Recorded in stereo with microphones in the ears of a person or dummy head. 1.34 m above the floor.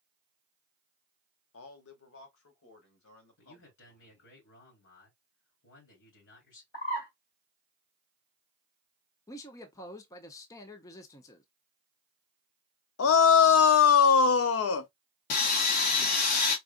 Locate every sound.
1.5 s a man speaking: 85° left, 1.0 m; by 4.3 s 75° left (ahead or behind), 3 m
3.4 s a man speaking: 75° left (ahead or behind), 3.5 m
6.7 s a bird: 50° left (ahead or behind), 1.5 m
9.3 s a man speaking: 20° left (ahead or behind), 0.6 m
13.0 s a shout: 85° left, 0.6 m
15.3 s sawing: 50° left (ahead or behind), 1.2 m